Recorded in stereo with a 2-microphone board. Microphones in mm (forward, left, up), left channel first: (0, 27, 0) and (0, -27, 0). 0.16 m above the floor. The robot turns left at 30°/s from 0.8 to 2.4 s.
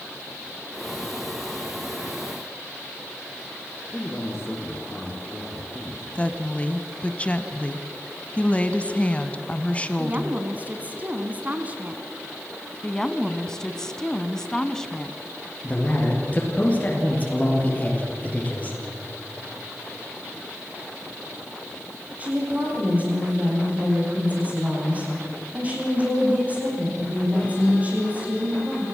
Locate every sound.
3.9 s a man speaking: 55° left (ahead or behind), 4 m
6.2 s a woman speaking: 25° left (ahead or behind), 1.1 m
10.0 s a woman speaking: 25° right (ahead or behind), 1.5 m
12.8 s a woman speaking: 10° left (ahead or behind), 1.0 m
15.6 s a man speaking: 30° left (ahead or behind), 4 m
22.2 s a woman speaking: 30° right (ahead or behind), 9 m